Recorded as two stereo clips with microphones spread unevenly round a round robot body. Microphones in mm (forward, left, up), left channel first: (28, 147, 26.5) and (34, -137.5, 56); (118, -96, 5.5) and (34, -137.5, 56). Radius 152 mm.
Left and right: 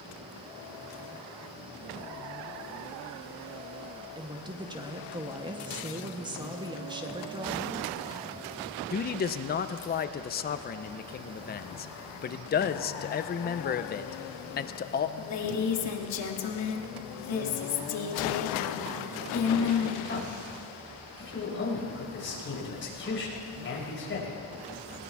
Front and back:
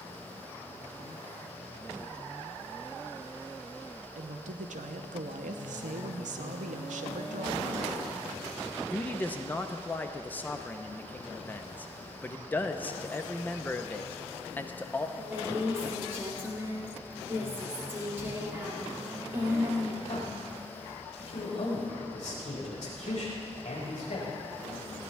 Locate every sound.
4.2 s a woman speaking: 165° right, 0.7 m
8.9 s a man speaking: 50° left, 0.6 m
15.2 s a woman speaking: 110° left, 1.7 m
20.1 s a man speaking: 40° left, 4.5 m